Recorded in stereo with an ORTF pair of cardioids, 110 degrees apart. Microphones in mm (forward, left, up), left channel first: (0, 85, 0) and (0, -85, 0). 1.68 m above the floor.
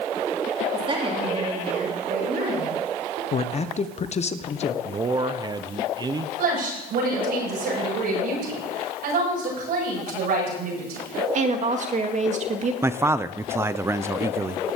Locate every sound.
0.7 s a woman speaking: 30° right, 3.5 m; by 3.2 s 70° right, 4 m
3.3 s a man speaking: 40° left, 1.2 m
4.8 s a man speaking: 25° right, 1.2 m
6.4 s a woman speaking: 70° right, 7.5 m
11.3 s a woman speaking: 45° right, 2 m
12.8 s a man speaking: 15° right, 0.6 m